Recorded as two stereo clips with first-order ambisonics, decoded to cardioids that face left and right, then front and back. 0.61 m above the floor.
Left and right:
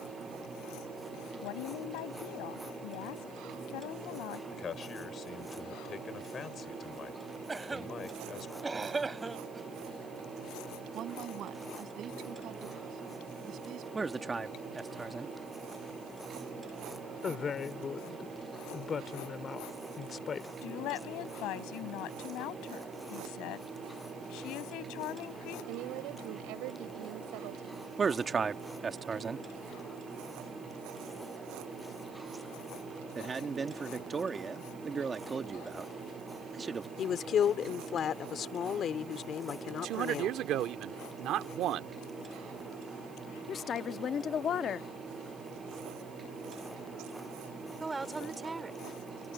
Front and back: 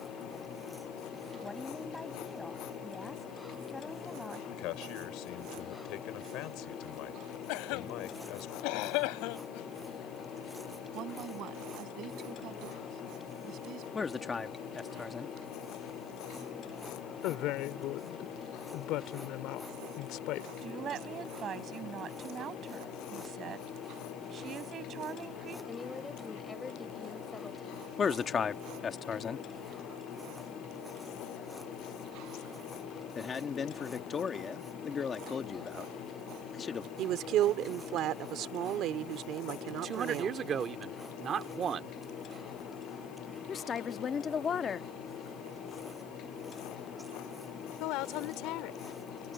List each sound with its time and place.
1.4 s a woman speaking: 85° left
4.5 s a man speaking: 30° left
7.5 s a cough: 15° right
10.9 s a woman speaking: 140° right
13.9 s a man speaking: 40° right
17.2 s a woman speaking: 25° left
20.6 s a woman speaking: 125° left
25.7 s a woman speaking: 75° right
28.0 s a man speaking: 40° right
33.1 s a man speaking: 40° right
37.0 s a woman speaking: 145° left
39.8 s a man speaking: 125° right
43.5 s a woman speaking: 50° left
47.8 s a woman speaking: 10° right